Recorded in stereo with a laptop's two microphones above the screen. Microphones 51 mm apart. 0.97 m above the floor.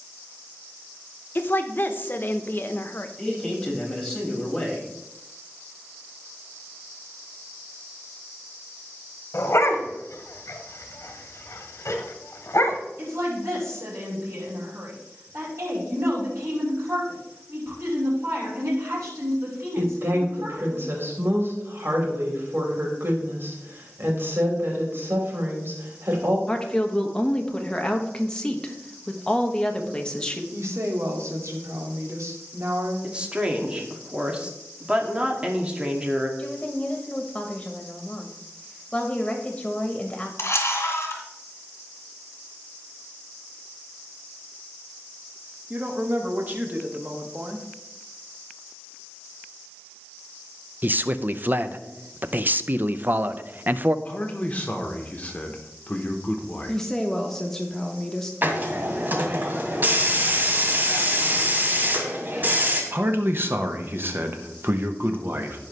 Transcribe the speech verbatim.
"It's like this," said Anthea in a hurry. It came to them in a singular way. "It's like this," said Anthea in a hurry. "That egg, you know, that came in the carpet. We put it in the fire, and it hatched into the phoenix." It thanked the princess most heartily for her goodness, and said that its sufferings had all... Hartfield will only put her out of conceit with all the other places she... "You say well," said Sir Palamedes. "Now are... It's strange, of course, but not any stranger..." She was in unison with Father Gillenormand, while he erected joy into... "You don't remember what you did at the moment, boy?" He swiftly fled, but they speedily followed, and for... "Heartily sorry," he said, "for your good wife." "You say well," said Sir Palamedes. "Heartily sorry," he said, "for your good wife."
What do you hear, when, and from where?
1.4 s a woman speaking: 40° left (ahead or behind), 0.8 m
3.2 s a man speaking: 15° left (ahead or behind), 5 m
9.3 s a dog barking: 65° left (ahead or behind), 1.5 m
13.0 s a woman speaking: 70° right (ahead or behind), 5 m
19.8 s a woman speaking: 50° right (ahead or behind), 4 m
26.5 s a woman speaking: 15° left (ahead or behind), 1.5 m
30.5 s a woman speaking: 70° right (ahead or behind), 2 m
33.0 s a woman speaking: 20° right (ahead or behind), 2 m
36.4 s a woman speaking: 15° left (ahead or behind), 1.0 m
40.4 s a camera shutter: 55° left (ahead or behind), 2.5 m
45.7 s a woman speaking: 40° right (ahead or behind), 1.4 m
50.8 s a man speaking: 40° right (ahead or behind), 0.5 m
54.0 s a man speaking: 25° left (ahead or behind), 0.9 m
56.7 s a woman speaking: 5° left (ahead or behind), 0.7 m
58.4 s a hiss: 40° right (ahead or behind), 2 m
62.9 s a man speaking: 45° right (ahead or behind), 1.1 m